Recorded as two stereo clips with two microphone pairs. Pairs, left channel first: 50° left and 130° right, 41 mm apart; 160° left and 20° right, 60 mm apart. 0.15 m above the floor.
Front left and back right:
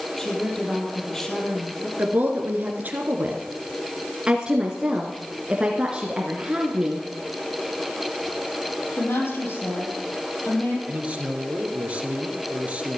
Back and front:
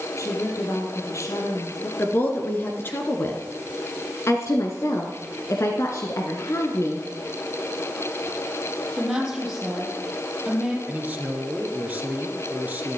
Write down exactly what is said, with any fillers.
She lifted off with a shuddering the bowl that we had the trouble with. As to myself, if I thought she'd ever have you... The master said, a man... It's no, we'll see, we'll see.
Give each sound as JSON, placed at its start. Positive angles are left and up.
{"t": 0.2, "sound": "a woman speaking", "azimuth_deg": 130, "distance_m": 4.5}
{"t": 2.0, "sound": "a woman speaking", "azimuth_deg": -160, "distance_m": 2.0}
{"t": 4.3, "sound": "a woman speaking", "azimuth_deg": 170, "distance_m": 1.9}
{"t": 9.0, "sound": "a woman speaking", "azimuth_deg": 60, "distance_m": 5.5}
{"t": 10.9, "sound": "a man speaking", "azimuth_deg": -80, "distance_m": 3.0}